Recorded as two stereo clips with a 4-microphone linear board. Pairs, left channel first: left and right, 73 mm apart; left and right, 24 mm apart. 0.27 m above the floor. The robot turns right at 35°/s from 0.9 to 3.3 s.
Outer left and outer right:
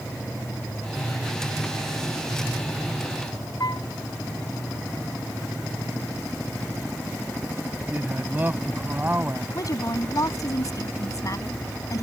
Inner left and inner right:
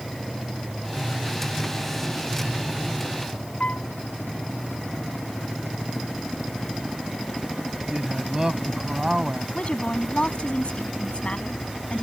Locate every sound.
3.6 s a piano: 55° left (ahead or behind)
7.9 s a man speaking: 30° right (ahead or behind)
9.6 s a woman speaking: 55° left (ahead or behind)